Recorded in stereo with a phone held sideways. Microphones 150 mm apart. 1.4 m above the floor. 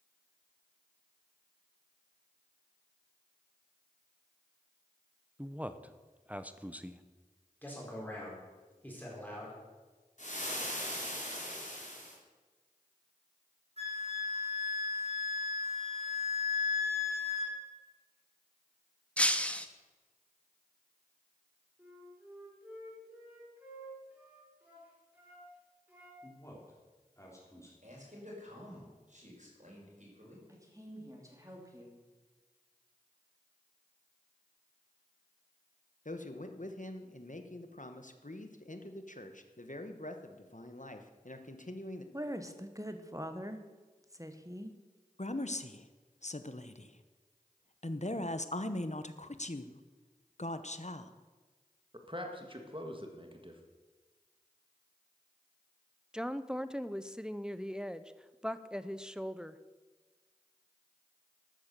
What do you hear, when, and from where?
5.4 s a man speaking: 10° right (ahead or behind), 0.8 m
7.6 s a man speaking: 10° left (ahead or behind), 4.5 m
10.2 s frying: 55° left (ahead or behind), 3.5 m
13.8 s a flute: 45° right (ahead or behind), 4.5 m
19.2 s breaking glass: 10° left (ahead or behind), 0.7 m
21.8 s a flute: 10° right (ahead or behind), 4.5 m
26.2 s a man speaking: 20° left (ahead or behind), 3.5 m
27.8 s a man speaking: 55° right (ahead or behind), 4.5 m
30.5 s a woman speaking: 20° right (ahead or behind), 3 m
36.0 s a man speaking: 60° left (ahead or behind), 1.2 m
42.1 s a woman speaking: 20° right (ahead or behind), 1.1 m
45.2 s a woman speaking: 50° left (ahead or behind), 0.8 m
51.9 s a man speaking: 35° right (ahead or behind), 1.7 m
56.1 s a woman speaking: 5° right (ahead or behind), 0.5 m